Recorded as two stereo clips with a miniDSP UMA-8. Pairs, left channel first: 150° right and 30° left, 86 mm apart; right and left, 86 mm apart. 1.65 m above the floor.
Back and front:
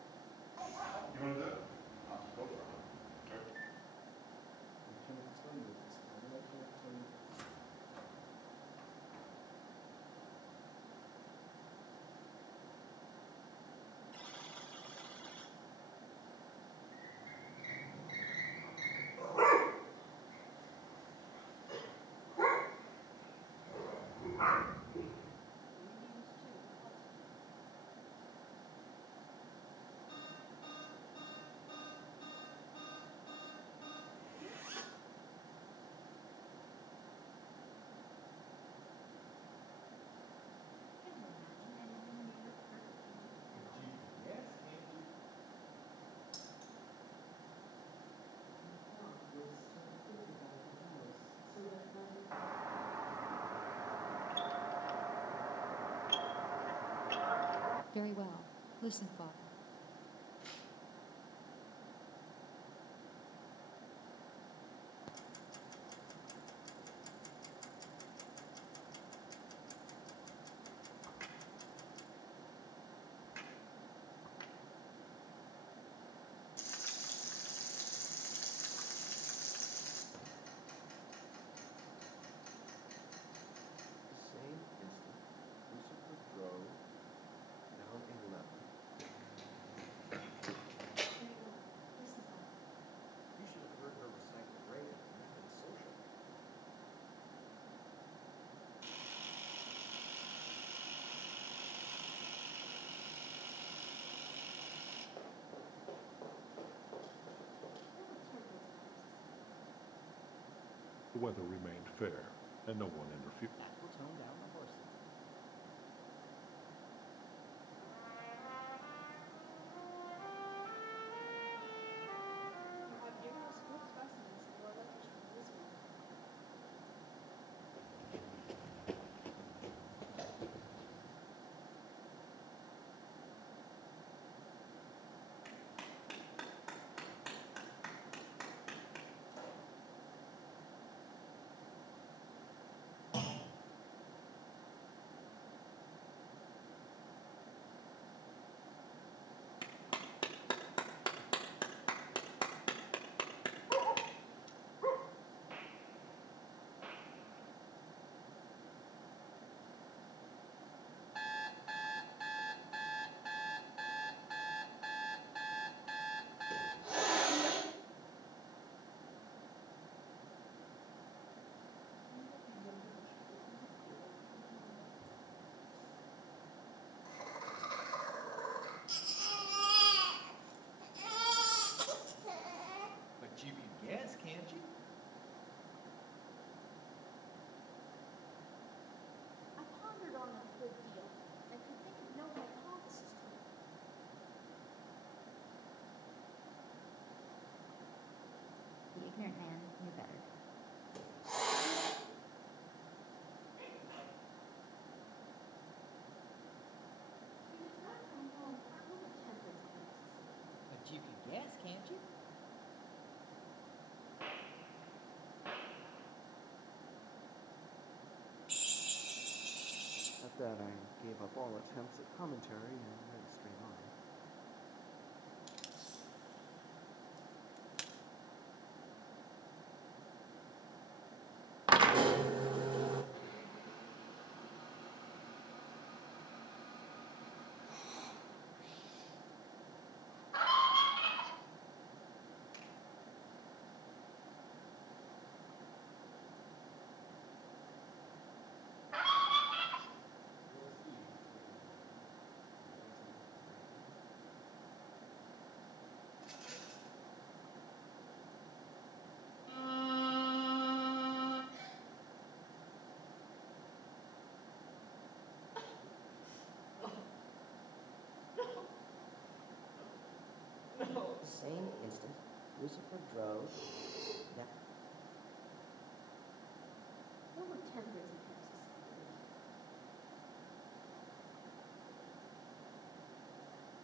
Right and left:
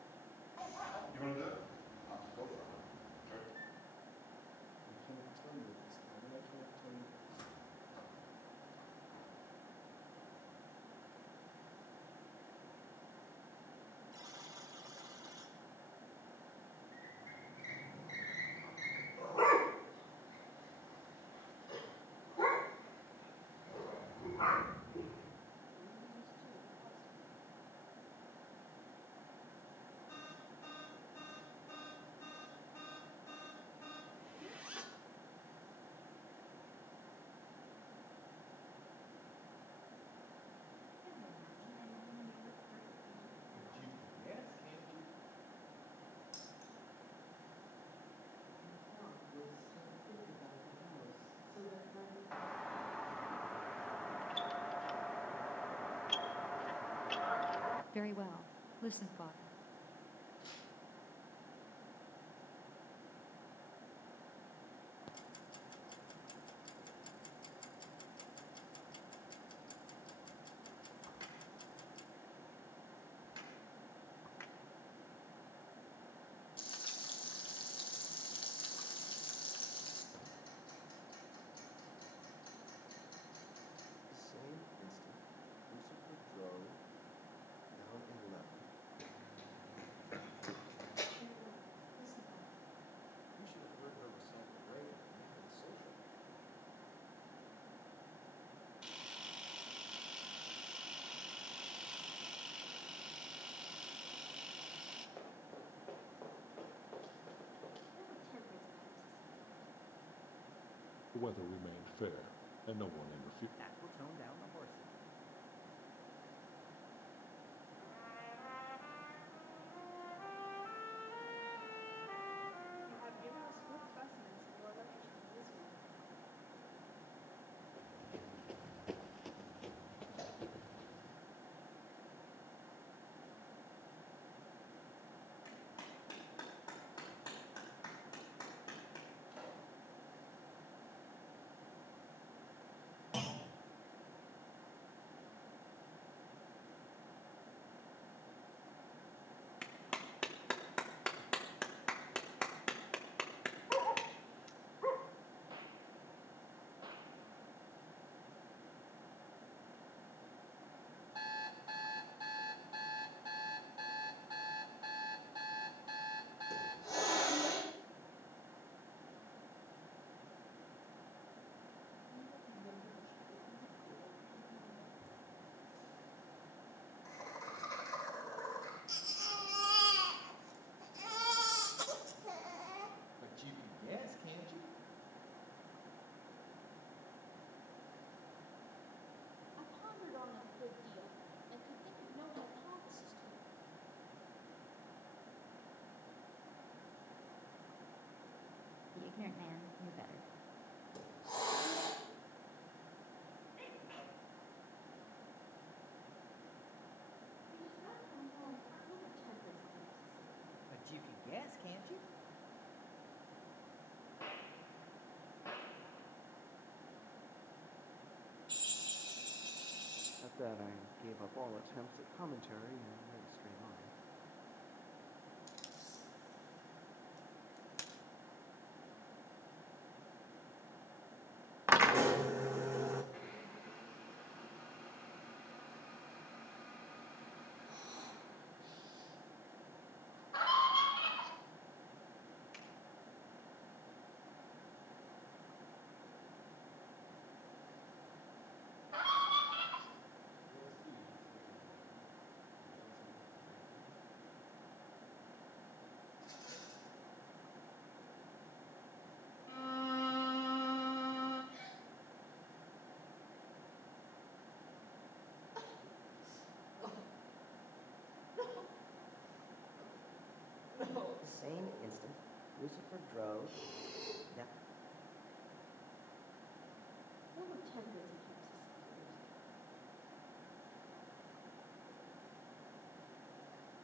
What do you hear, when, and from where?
0.6 s a bicycle bell: 25° right, 8 m; by 3.4 s 50° right, 7 m
3.5 s a microwave: 115° left, 1.0 m
4.9 s a man speaking: 110° right, 4 m
7.2 s a cupboard door: 60° right, 2.5 m
14.1 s a buzzer: 140° left, 1.8 m
16.9 s a squeak: 130° right, 7 m
19.2 s a dog barking: 110° right, 8 m
25.8 s a woman speaking: 125° left, 3.5 m
30.1 s an alarm: 145° right, 8 m
34.1 s a zipper: 40° left, 1.3 m
41.0 s a woman speaking: 145° left, 3 m
43.5 s a man speaking: 10° right, 3.5 m
46.3 s keys jangling: 145° right, 6 m
48.6 s a woman speaking: 160° right, 5.5 m
52.3 s a doorbell: 10° right, 0.8 m
57.9 s a woman speaking: 160° right, 0.5 m
60.4 s tearing paper: 70° right, 8.5 m
65.1 s ticking: 115° right, 0.8 m
71.1 s a crack: 90° left, 3.5 m
74.2 s a crack: 145° right, 1.1 m
76.6 s frying: 90° right, 1.9 m
80.1 s ticking: 75° right, 6 m
84.1 s a man speaking: 40° right, 1.5 m
89.0 s running footsteps: 50° right, 1.6 m; by 91.1 s 65° right, 2 m
91.2 s a woman speaking: 50° right, 8.5 m
93.4 s a man speaking: 95° right, 2.5 m
98.8 s a camera shutter: 25° left, 1.4 m
105.2 s running footsteps: 145° right, 6 m; by 107.8 s 165° right, 8.5 m
108.0 s a woman speaking: 175° left, 4.5 m
111.1 s a man speaking: 80° right, 0.7 m
113.6 s a man speaking: 155° right, 0.8 m
117.8 s a trumpet: 155° right, 3 m
122.9 s a woman speaking: 25° left, 3 m
127.8 s running footsteps: 55° left, 1.9 m; by 131.1 s 155° right, 3 m
130.1 s a pop: 40° right, 9.5 m
135.4 s a clap: 60° right, 6.5 m
139.3 s a pop: 170° left, 6.5 m
143.1 s a clunk: straight behind, 2.5 m
149.6 s a clap: 170° right, 1.7 m
153.7 s a dog barking: 150° right, 2.0 m
155.5 s a gunshot: 100° left, 1.0 m
161.2 s an alarm clock: 110° left, 1.8 m
166.5 s a hiss: 45° right, 7.5 m
172.1 s a man speaking: 120° right, 5 m
175.0 s laughter: 135° right, 4.5 m
178.9 s a baby crying: 45° left, 2.5 m
183.2 s a man speaking: 115° left, 3 m
189.6 s a woman speaking: 85° left, 3 m
192.4 s a snare drum: 100° left, 5.5 m
198.9 s a woman speaking: 155° left, 1.3 m
200.9 s a hiss: 65° right, 3.5 m
203.6 s a sneeze: 15° right, 6 m
207.5 s a woman speaking: 20° right, 9 m
208.9 s a woman speaking: 110° right, 3.5 m
210.7 s a man speaking: 150° right, 1.3 m
214.2 s a gunshot: 35° right, 2.0 m
218.5 s a drill: 110° left, 5 m
220.2 s a man speaking: 155° left, 0.7 m
225.5 s tape being pulled: 50° right, 1.4 m
231.7 s a drill: 35° left, 1.6 m
233.1 s a blender: 165° right, 9.5 m
237.7 s breathing: 110° left, 2.5 m
240.3 s a scream: 120° right, 4 m
242.5 s a finger snap: 175° right, 6.5 m
248.9 s a scream: 110° left, 1.7 m
250.5 s a man speaking: 125° right, 5 m
256.1 s a rattle: 50° right, 4.5 m
259.5 s a violin: 140° right, 5 m
261.5 s a gasp: 20° right, 6 m
265.6 s crying: 145° left, 5.5 m
271.2 s a man speaking: 25° left, 1.6 m
273.5 s breathing: 20° right, 6.5 m
277.4 s a woman speaking: 70° left, 4.5 m